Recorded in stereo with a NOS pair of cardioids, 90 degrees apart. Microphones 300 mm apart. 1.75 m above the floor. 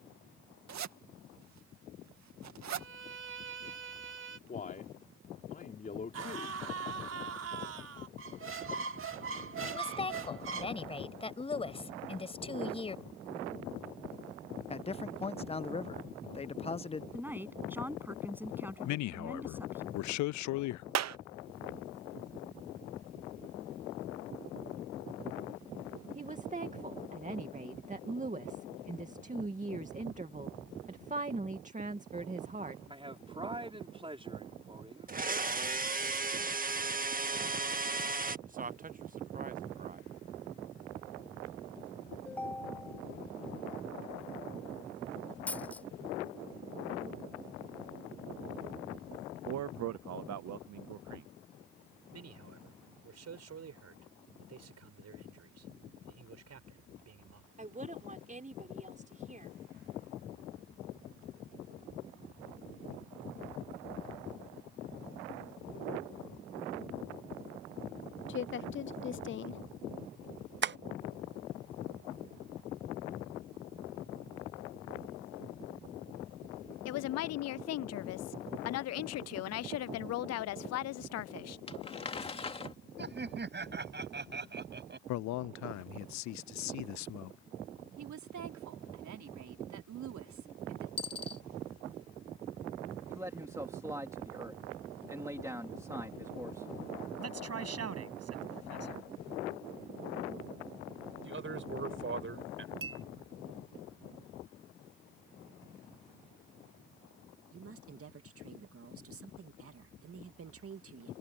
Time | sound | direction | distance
0.7 | a zipper | 65° right | ?
2.8 | a violin | 40° right | ?
4.5 | a man speaking | 30° left | ?
6.1 | a scream | 55° right | ?
8.2 | a squeak | 45° right | ?
9.7 | a woman speaking | 20° left | ?
14.7 | a man speaking | 20° left | ?
17.1 | a woman speaking | 5° right | ?
18.9 | a man speaking | 70° left | ?
20.9 | a clap | 65° right | ?
26.1 | a woman speaking | 25° right | ?
32.9 | a man speaking | 20° right | ?
35.1 | a blender | 30° right | ?
38.5 | a man speaking | 30° right | ?
42.2 | a ringtone | 5° left | ?
45.5 | a dropped coin | 5° left | ?
49.5 | a man speaking | 65° right | ?
52.1 | a man speaking | 60° right | ?
57.6 | a woman speaking | 25° right | ?
68.3 | a woman speaking | 40° left | ?
70.6 | tapping | 40° right | ?
76.8 | a woman speaking | 60° left | ?
81.7 | crumpling | 20° left | ?
83.0 | laughter | 35° right | ?
85.1 | a man speaking | 65° left | ?
88.0 | a woman speaking | 70° right | ?
91.0 | a dropped coin | 60° left | ?
93.1 | a man speaking | 10° right | ?
97.2 | a man speaking | 55° right | ?
101.2 | a man speaking | 40° right | ?
102.8 | a clink | 45° right | ?
107.5 | a woman speaking | 50° right | ?